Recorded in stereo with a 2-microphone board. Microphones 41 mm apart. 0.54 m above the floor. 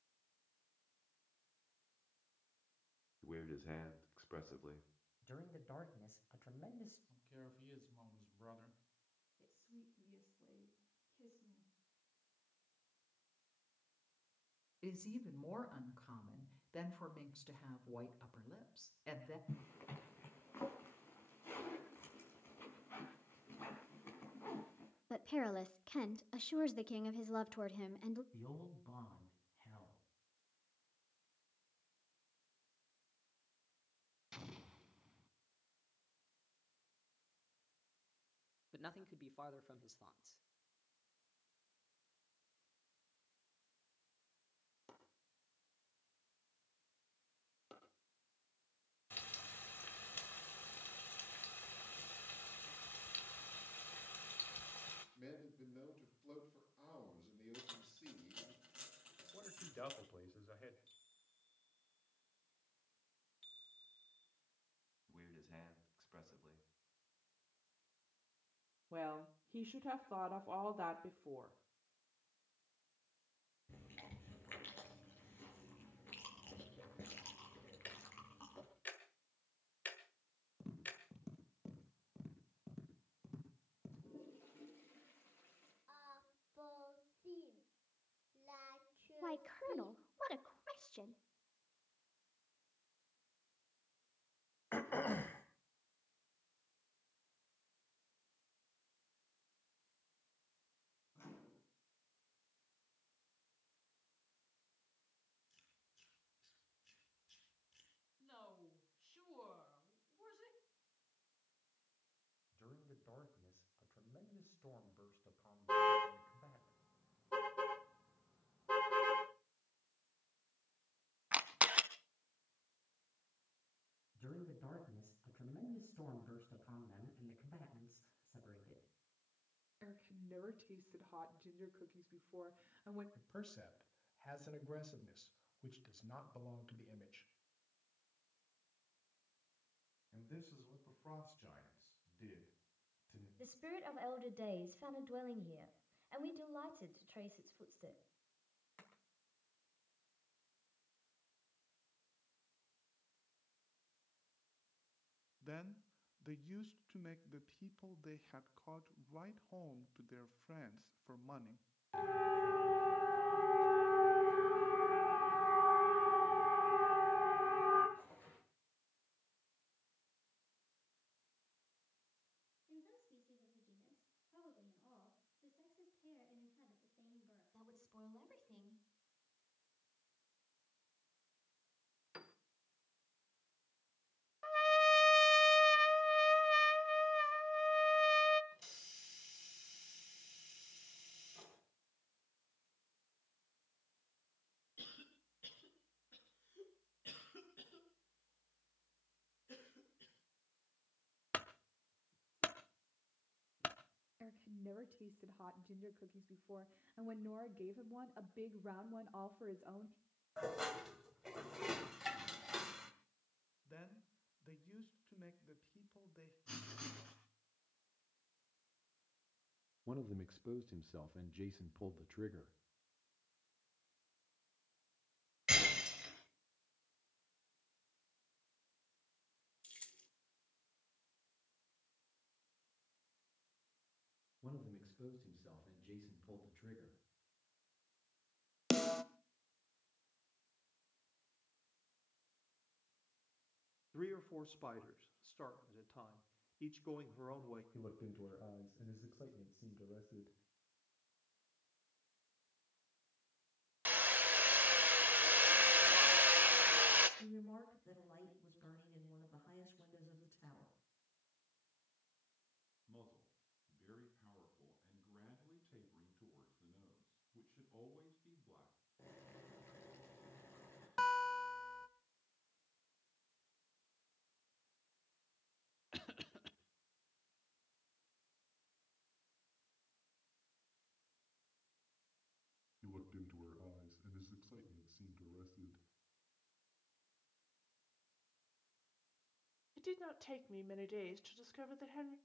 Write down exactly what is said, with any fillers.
He waved his hand expressively. During the darkness, a tremendous Don't care if he is Mona's brother. It's sweet to be a slave. Kiss me. It is even more uncommon than for minks to have white upper lips, and that But Perillus, Kent, assures the king of his love toward him, and the old bond held. But nothing could be farther from his thoughts. Men have been known to float for hours in the open sea. One or two doubtful places ahead. He waved his hand expressively. Well, he should have thought of all that before. Why, Colonel, what a question! No, sure. Was it? During the darkness, a tremendous storm burst upon the combatants. During the darkness, a tremendous storm burst upon them, and the combatants separated. Eric had never tasted hot ginger cookies before, and when the percept has an aggressiveness which does not belong to the image. And this is what the frost giants did to me. The spirit of elder days found a dwelling here, and we delighted to trace its footsteps. Then they used to make the people they had caught write home to their friends for money. In some species of the genus, probably in all, the sexes pair and inhabit the same burrow. That would spoil everything. Eric had never tasted hot ginger cookies before, and when Nora gave him one, a big round one all for his own. Then they used to make the people they... One of them exposed himself, and Jason pulled the trigger. One of them exposed himself, and Jason pulled the trigger. Three or four spiders start at a time, each going her own way. He looked into her eyes, and his excitement seemed arrested. He remarked that a light was burning in one of the highest windows of the tower. Muzzle, very powerful and gradually tapering towards the nose, which should always be black. He looked into her eyes, and his excitement seemed arrested. It did not take me many days to discover that Henry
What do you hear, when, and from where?
3.2 s a man speaking: 45° left (ahead or behind), 1.5 m
5.2 s a man speaking: 70° left (ahead or behind), 2.5 m
7.1 s a man speaking: 20° left (ahead or behind), 4 m
9.4 s a woman speaking: 75° left (ahead or behind), 7.5 m
14.8 s a woman speaking: 20° left (ahead or behind), 2 m
19.5 s a zipper: 75° left (ahead or behind), 4.5 m
25.1 s a woman speaking: 25° left (ahead or behind), 0.6 m
28.3 s a man speaking: 60° left (ahead or behind), 5.5 m
34.3 s an explosion: 15° right (ahead or behind), 1.0 m
38.7 s a man speaking: centre (ahead or behind), 0.9 m
44.9 s chopping: 15° left (ahead or behind), 4 m
49.1 s frying: 55° left (ahead or behind), 1.4 m
55.1 s a man speaking: 5° left (ahead or behind), 7.5 m
57.5 s keys jangling: 20° right (ahead or behind), 3 m
59.3 s a man speaking: 35° left (ahead or behind), 3 m
60.9 s a chime: 15° left (ahead or behind), 4 m
65.1 s a man speaking: 5° right (ahead or behind), 3.5 m
68.9 s a woman speaking: 50° right (ahead or behind), 1.0 m
73.7 s chewing: 65° left (ahead or behind), 5 m
77.8 s ticking: 45° left (ahead or behind), 1.8 m
80.6 s tapping: 5° right (ahead or behind), 4 m
83.9 s a toilet flushing: 70° left (ahead or behind), 9 m
85.9 s singing: 50° right (ahead or behind), 2.5 m
89.2 s a woman speaking: 20° left (ahead or behind), 0.7 m
94.7 s throat clearing: 55° left (ahead or behind), 1.4 m
101.2 s a microwave: 80° left, 4.5 m
105.5 s chewing: 5° left (ahead or behind), 8.5 m
108.2 s a woman speaking: 5° left (ahead or behind), 4 m
112.5 s a man speaking: 65° left (ahead or behind), 3 m
115.7 s a car horn: 25° left (ahead or behind), 7.5 m
121.3 s a camera shutter: 35° right (ahead or behind), 0.8 m
124.2 s a man speaking: 45° left (ahead or behind), 7 m
129.8 s a woman speaking: 40° right (ahead or behind), 1.5 m
133.2 s a man speaking: 10° left (ahead or behind), 2.5 m
140.1 s a man speaking: 65° left (ahead or behind), 4.5 m
143.4 s a woman speaking: 50° right (ahead or behind), 2 m
148.8 s chopping: 40° left (ahead or behind), 4.5 m
155.4 s a man speaking: 10° right (ahead or behind), 0.7 m
161.9 s a siren: 35° left (ahead or behind), 5.5 m; by 167.8 s 45° left (ahead or behind), 9.5 m
167.9 s tearing paper: 40° left (ahead or behind), 10 m
172.7 s a woman speaking: 75° left (ahead or behind), 8.5 m
177.5 s a woman speaking: 10° left (ahead or behind), 4 m
182.1 s a piano: 25° right (ahead or behind), 0.9 m
184.4 s a trumpet: 5° left (ahead or behind), 0.7 m
188.5 s a hiss: 5° left (ahead or behind), 4.5 m
194.8 s a cough: 60° left (ahead or behind), 7.5 m
201.3 s a clunk: 40° left (ahead or behind), 0.7 m
204.2 s a woman speaking: 40° right (ahead or behind), 0.9 m
210.4 s dishes clattering: 10° right (ahead or behind), 1.9 m
213.7 s a man speaking: 30° left (ahead or behind), 1.6 m
216.5 s writing: 20° left (ahead or behind), 4.5 m
219.9 s a man speaking: 30° right (ahead or behind), 0.7 m
225.5 s breaking glass: 15° right (ahead or behind), 4.5 m
229.6 s keys jangling: 30° left (ahead or behind), 0.8 m
234.4 s a man speaking: 25° left (ahead or behind), 8 m
238.7 s a snare drum: 5° left (ahead or behind), 0.9 m
243.9 s a man speaking: 30° left (ahead or behind), 1.3 m
247.7 s a man speaking: 75° left (ahead or behind), 2 m
253.8 s hammering: 45° right (ahead or behind), 1.4 m
257.2 s a woman speaking: 80° left, 6.5 m
262.9 s a man speaking: 30° left (ahead or behind), 6.5 m
269.0 s boiling: 90° left, 5 m
271.0 s a guitar: 10° left (ahead or behind), 0.9 m
275.9 s a cough: 5° right (ahead or behind), 0.6 m
282.8 s a man speaking: 30° right (ahead or behind), 4 m
289.8 s a woman speaking: 5° right (ahead or behind), 1.5 m